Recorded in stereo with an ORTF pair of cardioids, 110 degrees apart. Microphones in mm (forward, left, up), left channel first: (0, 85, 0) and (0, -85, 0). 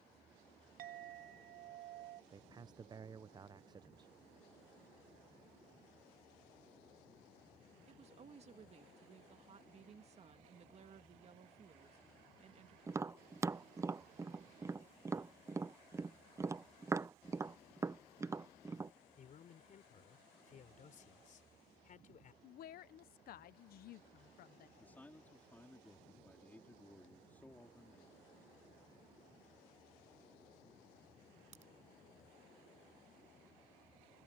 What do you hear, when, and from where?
0.8 s a clink: 60° right
2.3 s a man speaking: 25° right
7.9 s a woman speaking: 40° right
12.9 s tapping: 15° right
19.2 s a man speaking: 50° left
22.4 s a woman speaking: 65° left
24.8 s a man speaking: 10° left
31.5 s a crack: 45° right